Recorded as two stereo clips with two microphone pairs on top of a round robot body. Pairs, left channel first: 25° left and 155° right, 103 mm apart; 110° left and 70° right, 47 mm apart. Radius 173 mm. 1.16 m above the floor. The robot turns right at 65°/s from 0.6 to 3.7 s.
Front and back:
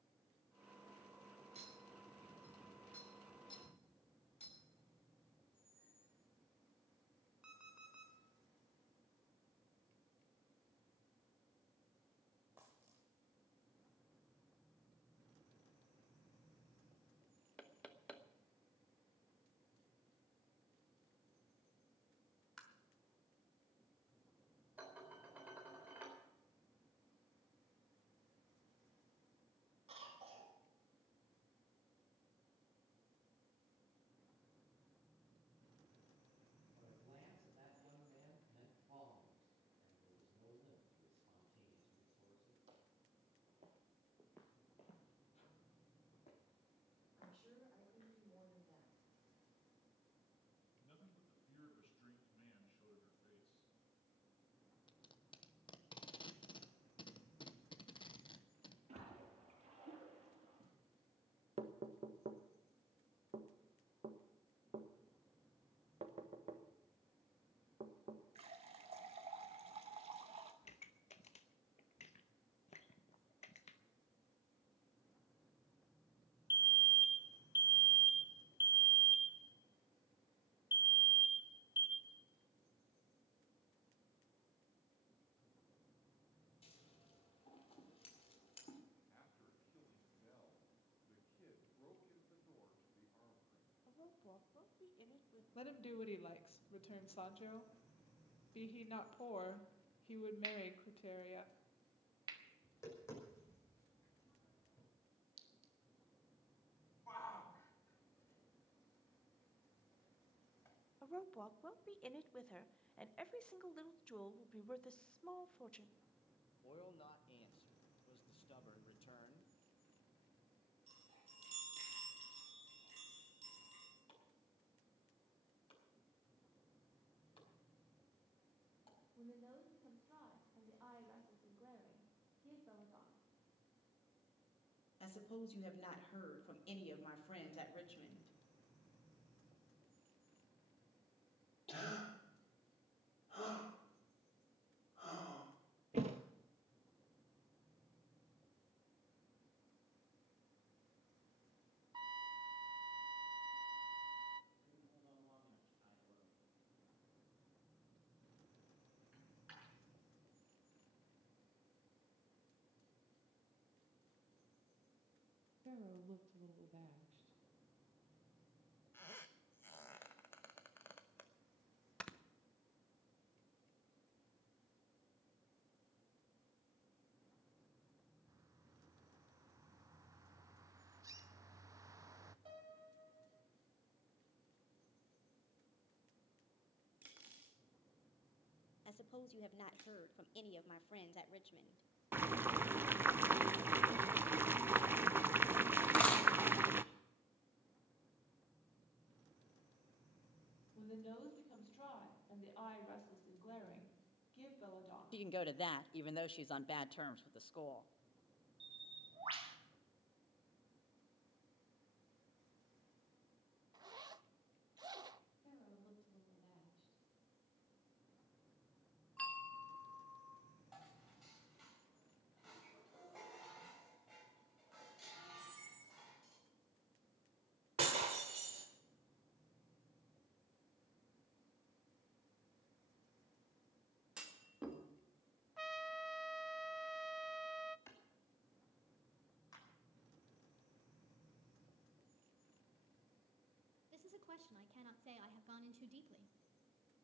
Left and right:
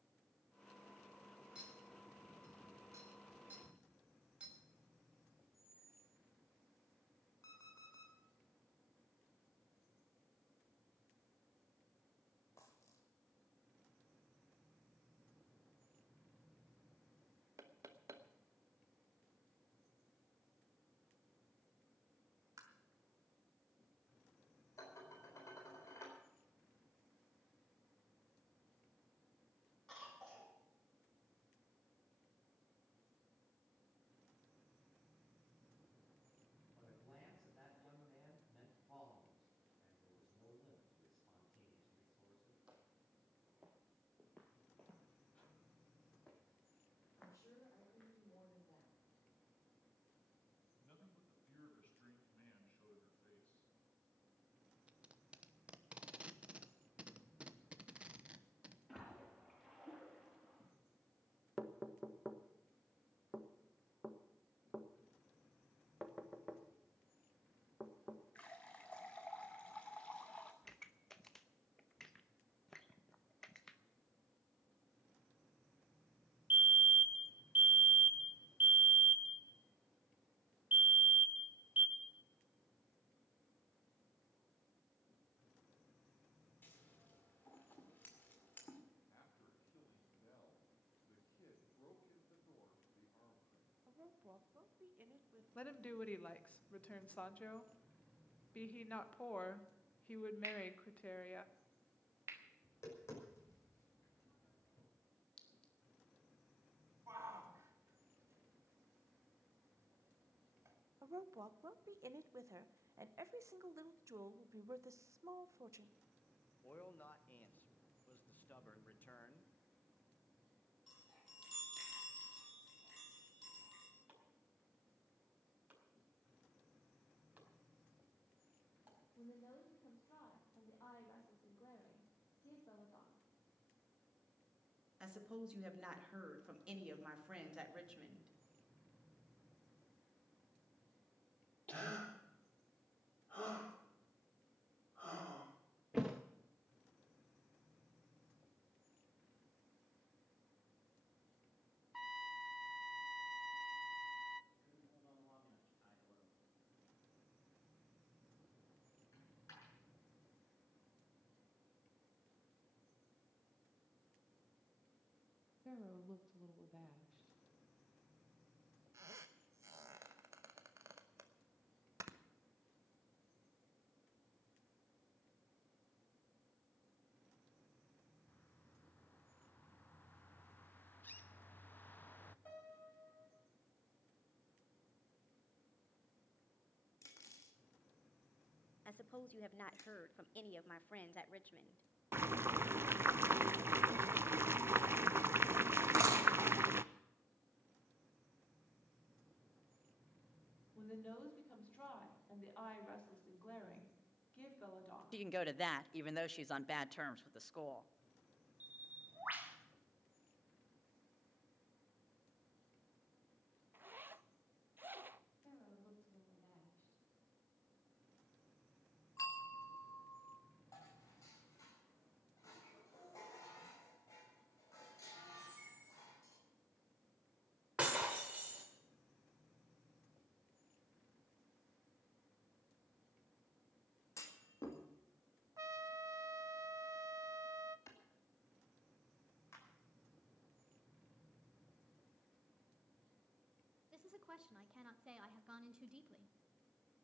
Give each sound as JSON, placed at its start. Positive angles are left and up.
{"t": 1.6, "sound": "a clink", "azimuth_deg": -145, "distance_m": 5.5}
{"t": 3.6, "sound": "footsteps", "azimuth_deg": 140, "distance_m": 8.0}
{"t": 5.5, "sound": "a squeak", "azimuth_deg": 100, "distance_m": 1.5}
{"t": 7.4, "sound": "an alarm clock", "azimuth_deg": 125, "distance_m": 2.0}
{"t": 12.6, "sound": "a dropped coin", "azimuth_deg": 135, "distance_m": 1.0}
{"t": 17.6, "sound": "knocking", "azimuth_deg": -55, "distance_m": 1.2}
{"t": 22.6, "sound": "tapping", "azimuth_deg": -60, "distance_m": 1.2}
{"t": 24.8, "sound": "dishes clattering", "azimuth_deg": 125, "distance_m": 4.0}
{"t": 29.9, "sound": "a cough", "azimuth_deg": -170, "distance_m": 4.0}
{"t": 36.8, "sound": "a man speaking", "azimuth_deg": -160, "distance_m": 8.5}
{"t": 42.7, "sound": "footsteps", "azimuth_deg": -145, "distance_m": 2.5}
{"t": 47.2, "sound": "a woman speaking", "azimuth_deg": 125, "distance_m": 5.5}
{"t": 50.8, "sound": "a man speaking", "azimuth_deg": 50, "distance_m": 7.0}
{"t": 54.9, "sound": "tape being pulled", "azimuth_deg": -5, "distance_m": 1.2}
{"t": 58.9, "sound": "a splash", "azimuth_deg": -165, "distance_m": 7.0}
{"t": 61.6, "sound": "knocking", "azimuth_deg": -165, "distance_m": 1.5}
{"t": 68.3, "sound": "a running tap", "azimuth_deg": 175, "distance_m": 0.6}
{"t": 70.6, "sound": "a pop", "azimuth_deg": 30, "distance_m": 0.7}
{"t": 76.5, "sound": "a fire alarm", "azimuth_deg": -15, "distance_m": 2.5}
{"t": 86.6, "sound": "scissors", "azimuth_deg": 55, "distance_m": 2.5}
{"t": 89.1, "sound": "a man speaking", "azimuth_deg": 95, "distance_m": 2.5}
{"t": 93.9, "sound": "a woman speaking", "azimuth_deg": -15, "distance_m": 1.4}
{"t": 95.5, "sound": "a woman speaking", "azimuth_deg": 45, "distance_m": 1.3}
{"t": 100.4, "sound": "cutlery clinking", "azimuth_deg": -110, "distance_m": 1.1}
{"t": 102.6, "sound": "tapping", "azimuth_deg": 85, "distance_m": 5.5}
{"t": 105.4, "sound": "a clink", "azimuth_deg": 180, "distance_m": 0.6}
{"t": 107.1, "sound": "a shout", "azimuth_deg": -40, "distance_m": 4.0}
{"t": 111.0, "sound": "a woman speaking", "azimuth_deg": -55, "distance_m": 1.0}
{"t": 116.6, "sound": "a man speaking", "azimuth_deg": 50, "distance_m": 1.3}
{"t": 120.9, "sound": "a chime", "azimuth_deg": -165, "distance_m": 8.0}
{"t": 124.1, "sound": "chopping", "azimuth_deg": -10, "distance_m": 5.0}
{"t": 129.2, "sound": "a woman speaking", "azimuth_deg": 130, "distance_m": 2.5}
{"t": 135.0, "sound": "a woman speaking", "azimuth_deg": 0, "distance_m": 2.0}
{"t": 141.7, "sound": "a gasp", "azimuth_deg": 50, "distance_m": 8.0}
{"t": 145.9, "sound": "a thud", "azimuth_deg": -155, "distance_m": 0.5}
{"t": 151.9, "sound": "a trumpet", "azimuth_deg": -150, "distance_m": 0.6}
{"t": 154.5, "sound": "a man speaking", "azimuth_deg": 160, "distance_m": 8.0}
{"t": 159.1, "sound": "a dropped coin", "azimuth_deg": 125, "distance_m": 6.5}
{"t": 165.7, "sound": "a woman speaking", "azimuth_deg": -155, "distance_m": 1.1}
{"t": 168.9, "sound": "a squeak", "azimuth_deg": -45, "distance_m": 0.9}
{"t": 172.0, "sound": "snoring", "azimuth_deg": -55, "distance_m": 0.8}
{"t": 178.3, "sound": "a bird", "azimuth_deg": 150, "distance_m": 0.9}
{"t": 182.4, "sound": "a piano", "azimuth_deg": 165, "distance_m": 3.5}
{"t": 187.0, "sound": "cutlery clinking", "azimuth_deg": 130, "distance_m": 1.5}
{"t": 188.8, "sound": "a woman speaking", "azimuth_deg": 50, "distance_m": 0.6}
{"t": 192.1, "sound": "boiling", "azimuth_deg": -90, "distance_m": 0.7}
{"t": 195.8, "sound": "a dropped coin", "azimuth_deg": -55, "distance_m": 0.6}
{"t": 200.8, "sound": "a woman speaking", "azimuth_deg": 45, "distance_m": 4.0}
{"t": 205.1, "sound": "a woman speaking", "azimuth_deg": 25, "distance_m": 0.6}
{"t": 208.6, "sound": "a bird", "azimuth_deg": -130, "distance_m": 1.9}
{"t": 213.7, "sound": "a zipper", "azimuth_deg": -110, "distance_m": 0.6}
{"t": 215.4, "sound": "a woman speaking", "azimuth_deg": 60, "distance_m": 7.0}
{"t": 219.2, "sound": "a bell", "azimuth_deg": 100, "distance_m": 1.5}
{"t": 220.7, "sound": "dishes clattering", "azimuth_deg": 115, "distance_m": 5.5}
{"t": 225.4, "sound": "a squeak", "azimuth_deg": -135, "distance_m": 1.1}
{"t": 227.8, "sound": "breaking glass", "azimuth_deg": -140, "distance_m": 1.1}
{"t": 234.2, "sound": "a clunk", "azimuth_deg": 120, "distance_m": 2.5}
{"t": 235.6, "sound": "a trumpet", "azimuth_deg": -70, "distance_m": 0.6}
{"t": 237.9, "sound": "a clap", "azimuth_deg": 90, "distance_m": 2.5}
{"t": 239.5, "sound": "a clap", "azimuth_deg": 80, "distance_m": 4.5}
{"t": 243.9, "sound": "a woman speaking", "azimuth_deg": -145, "distance_m": 1.0}